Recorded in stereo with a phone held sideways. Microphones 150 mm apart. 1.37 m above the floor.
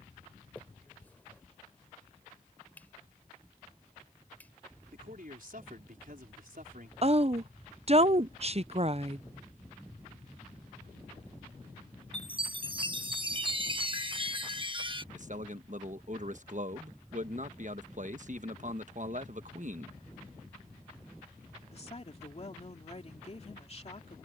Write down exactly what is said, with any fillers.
The courtiers suffered because of the suffering. Oh, don't, she cried. This elegant little odorous globe would not be out of place even upon the toilette of a queen. The sight of the well-known writing gave him a shock of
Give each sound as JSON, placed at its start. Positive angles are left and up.
{"t": 0.6, "sound": "a finger snap", "side_deg": 10}
{"t": 4.9, "sound": "a man speaking", "side_deg": -70}
{"t": 7.0, "sound": "a woman speaking", "side_deg": -45}
{"t": 12.1, "sound": "a chime", "side_deg": -35}
{"t": 15.1, "sound": "a man speaking", "side_deg": -55}
{"t": 21.7, "sound": "a woman speaking", "side_deg": 45}